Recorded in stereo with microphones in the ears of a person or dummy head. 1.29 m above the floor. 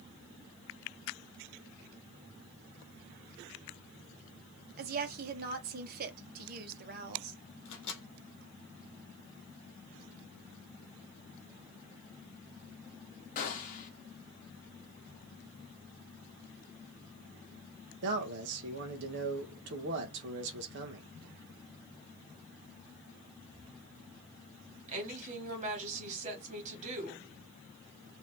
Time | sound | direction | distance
4.8 | a woman speaking | 50° right (ahead or behind) | 1.0 m
7.7 | a microwave | 65° left (ahead or behind) | 0.9 m
13.3 | a gunshot | 45° left (ahead or behind) | 0.9 m
18.0 | a man speaking | 55° right (ahead or behind) | 0.7 m
24.9 | a woman speaking | 35° right (ahead or behind) | 1.7 m